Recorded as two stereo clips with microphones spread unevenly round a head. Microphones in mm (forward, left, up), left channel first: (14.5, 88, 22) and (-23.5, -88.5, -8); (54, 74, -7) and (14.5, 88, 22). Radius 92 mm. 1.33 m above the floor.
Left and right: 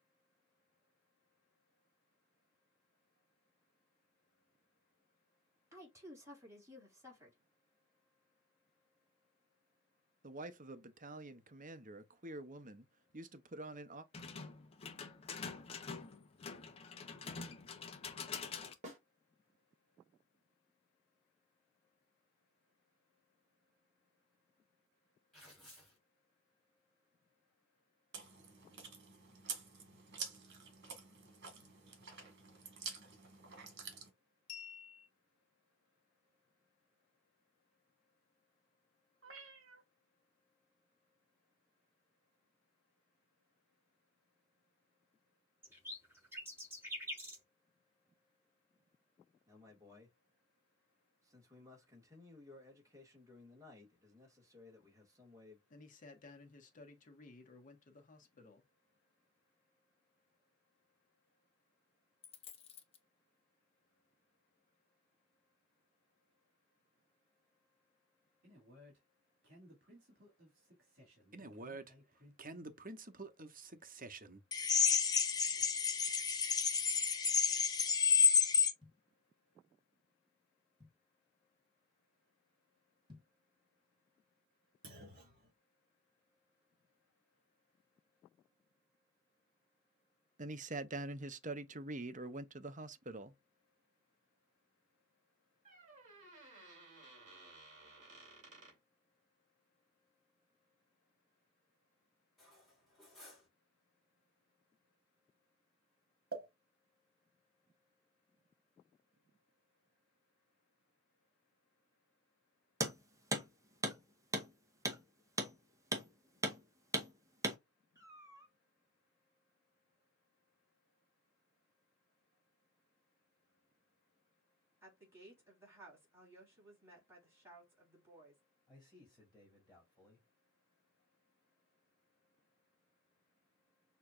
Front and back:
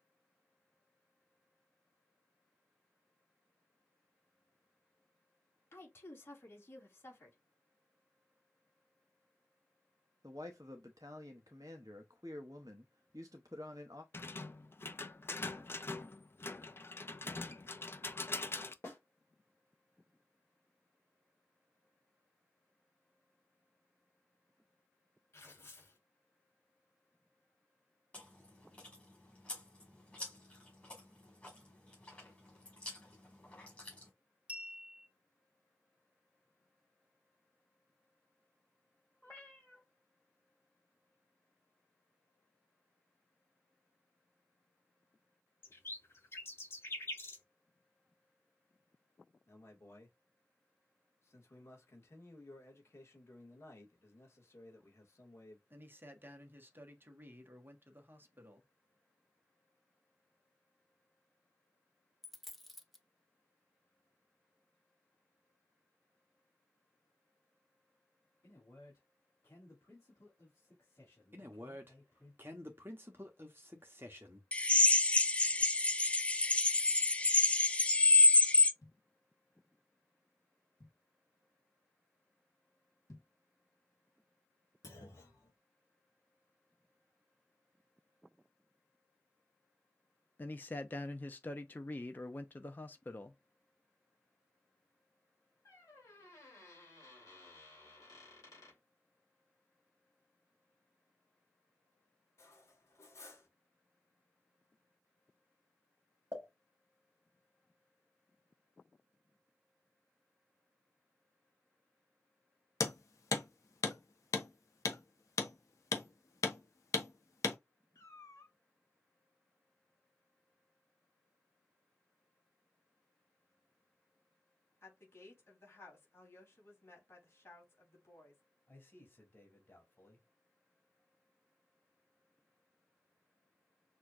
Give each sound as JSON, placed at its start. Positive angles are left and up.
{"t": 5.7, "sound": "a woman speaking", "azimuth_deg": -30, "distance_m": 3.5}
{"t": 10.2, "sound": "a man speaking", "azimuth_deg": -145, "distance_m": 0.6}
{"t": 14.1, "sound": "a rattle", "azimuth_deg": 20, "distance_m": 0.8}
{"t": 18.8, "sound": "a snare drum", "azimuth_deg": -50, "distance_m": 2.0}
{"t": 25.3, "sound": "tearing paper", "azimuth_deg": -15, "distance_m": 3.5}
{"t": 28.1, "sound": "chewing", "azimuth_deg": -80, "distance_m": 1.6}
{"t": 34.5, "sound": "a clink", "azimuth_deg": 115, "distance_m": 1.9}
{"t": 39.2, "sound": "a cat meowing", "azimuth_deg": -115, "distance_m": 1.0}
{"t": 45.6, "sound": "a bird", "azimuth_deg": -25, "distance_m": 4.0}
{"t": 49.5, "sound": "a man speaking", "azimuth_deg": -30, "distance_m": 1.9}
{"t": 55.7, "sound": "a man speaking", "azimuth_deg": 125, "distance_m": 1.4}
{"t": 62.2, "sound": "a dropped coin", "azimuth_deg": 110, "distance_m": 1.1}
{"t": 68.4, "sound": "a man speaking", "azimuth_deg": -65, "distance_m": 2.0}
{"t": 71.3, "sound": "a man speaking", "azimuth_deg": -120, "distance_m": 0.8}
{"t": 74.5, "sound": "a drill", "azimuth_deg": 5, "distance_m": 0.8}
{"t": 78.8, "sound": "a thud", "azimuth_deg": -35, "distance_m": 1.8}
{"t": 84.8, "sound": "a clunk", "azimuth_deg": -55, "distance_m": 3.5}
{"t": 90.4, "sound": "a man speaking", "azimuth_deg": -55, "distance_m": 0.5}
{"t": 95.7, "sound": "a squeak", "azimuth_deg": -50, "distance_m": 2.5}
{"t": 102.4, "sound": "cutlery clinking", "azimuth_deg": -10, "distance_m": 2.5}
{"t": 106.3, "sound": "a pop", "azimuth_deg": -145, "distance_m": 1.1}
{"t": 112.8, "sound": "hammering", "azimuth_deg": -25, "distance_m": 0.8}
{"t": 118.0, "sound": "a cat meowing", "azimuth_deg": -25, "distance_m": 1.3}
{"t": 124.8, "sound": "a woman speaking", "azimuth_deg": -25, "distance_m": 3.5}
{"t": 128.7, "sound": "a man speaking", "azimuth_deg": -5, "distance_m": 2.5}